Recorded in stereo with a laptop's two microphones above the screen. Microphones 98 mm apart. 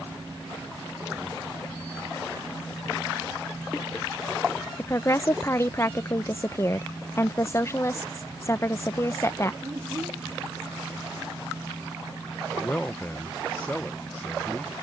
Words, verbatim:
The Progressive Party practically disappeared, and the Socialists suffered a severe setback. Well then, sell it, said he.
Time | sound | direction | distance
4.8 | a woman speaking | 25° left (ahead or behind) | ?
9.6 | a child speaking | 50° right (ahead or behind) | ?
12.6 | a man speaking | 15° left (ahead or behind) | ?